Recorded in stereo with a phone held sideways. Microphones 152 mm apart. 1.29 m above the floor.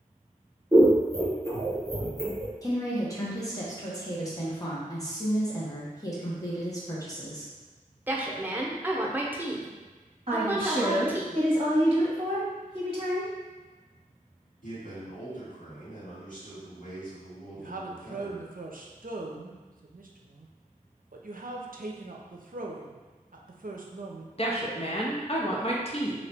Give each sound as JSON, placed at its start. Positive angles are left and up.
{"t": 0.7, "sound": "scissors", "side_deg": -25, "distance_m": 1.0}
{"t": 2.6, "sound": "a woman speaking", "side_deg": 25, "distance_m": 1.1}
{"t": 8.1, "sound": "a woman speaking", "side_deg": -10, "distance_m": 0.6}
{"t": 10.3, "sound": "a woman speaking", "side_deg": -40, "distance_m": 1.2}
{"t": 14.6, "sound": "a man speaking", "side_deg": 65, "distance_m": 1.7}
{"t": 17.6, "sound": "a woman speaking", "side_deg": -70, "distance_m": 0.5}
{"t": 24.4, "sound": "a woman speaking", "side_deg": 45, "distance_m": 0.6}